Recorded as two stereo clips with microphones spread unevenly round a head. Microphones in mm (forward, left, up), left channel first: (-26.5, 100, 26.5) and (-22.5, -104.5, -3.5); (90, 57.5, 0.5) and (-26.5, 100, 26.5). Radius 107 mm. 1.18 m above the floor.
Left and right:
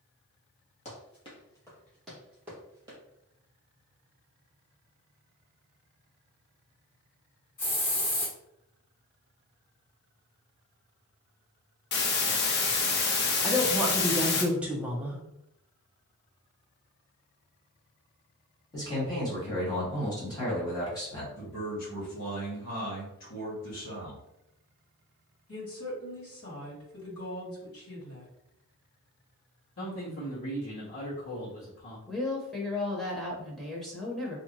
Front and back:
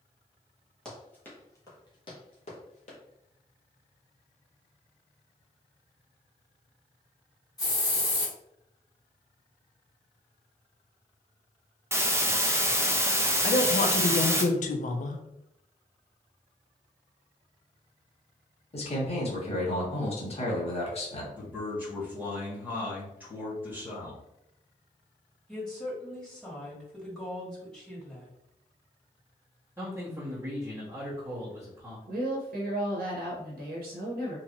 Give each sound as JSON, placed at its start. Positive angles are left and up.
{"t": 0.8, "sound": "running footsteps", "azimuth_deg": 75, "distance_m": 1.4}
{"t": 7.6, "sound": "a hiss", "azimuth_deg": 35, "distance_m": 2.0}
{"t": 11.9, "sound": "a hiss", "azimuth_deg": 85, "distance_m": 0.6}
{"t": 13.4, "sound": "a woman speaking", "azimuth_deg": -5, "distance_m": 0.6}
{"t": 18.7, "sound": "a man speaking", "azimuth_deg": 20, "distance_m": 1.7}
{"t": 21.3, "sound": "a man speaking", "azimuth_deg": 80, "distance_m": 1.7}
{"t": 25.5, "sound": "a woman speaking", "azimuth_deg": 60, "distance_m": 2.0}
{"t": 29.8, "sound": "a man speaking", "azimuth_deg": 85, "distance_m": 1.3}
{"t": 32.1, "sound": "a woman speaking", "azimuth_deg": 180, "distance_m": 0.7}